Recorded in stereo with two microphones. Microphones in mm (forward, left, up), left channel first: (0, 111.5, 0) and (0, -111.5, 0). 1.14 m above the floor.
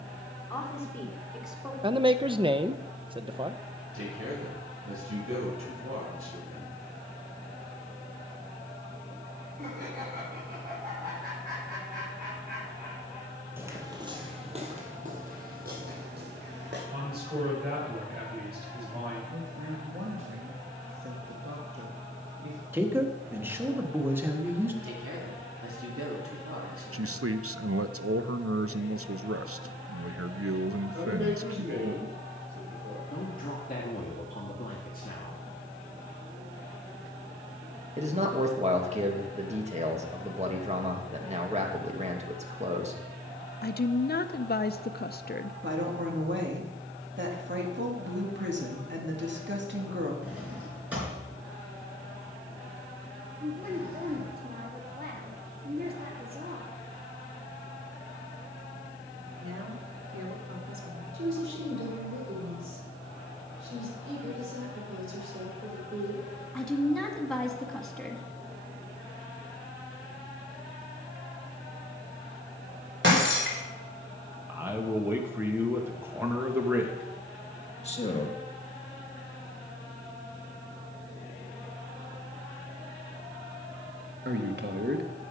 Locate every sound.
0.5 s a woman speaking: 15° left (ahead or behind), 2.5 m; by 1.7 s 10° right (ahead or behind), 2 m
1.8 s a man speaking: 25° right (ahead or behind), 0.5 m
3.9 s a man speaking: 85° right, 6.5 m
9.6 s laughter: 45° right (ahead or behind), 3.5 m
13.6 s footsteps: 10° right (ahead or behind), 2 m; by 16.8 s 55° right (ahead or behind), 3.5 m
16.9 s a man speaking: 45° right (ahead or behind), 5.5 m
19.3 s a man speaking: 65° right (ahead or behind), 1.5 m
22.7 s a man speaking: 10° right (ahead or behind), 1.3 m
24.8 s a man speaking: 80° right, 3 m
26.9 s a man speaking: 85° right, 0.6 m
30.9 s a man speaking: 65° right (ahead or behind), 4.5 m
33.1 s a man speaking: 40° left (ahead or behind), 1.8 m
38.0 s a man speaking: 30° right (ahead or behind), 1.7 m
43.6 s a woman speaking: 45° left (ahead or behind), 0.6 m
45.6 s a woman speaking: 55° right (ahead or behind), 2 m
50.2 s a drawer: 5° right (ahead or behind), 4.5 m
53.4 s a woman speaking: 45° right (ahead or behind), 3 m
59.4 s a woman speaking: 80° right, 2 m
61.1 s a woman speaking: 65° right (ahead or behind), 4 m
66.5 s a woman speaking: 5° left (ahead or behind), 1.7 m
73.0 s breaking glass: 60° right (ahead or behind), 3 m
74.5 s a man speaking: 10° right (ahead or behind), 1.6 m
77.8 s a man speaking: 30° left (ahead or behind), 1.4 m
84.2 s a man speaking: 50° right (ahead or behind), 1.3 m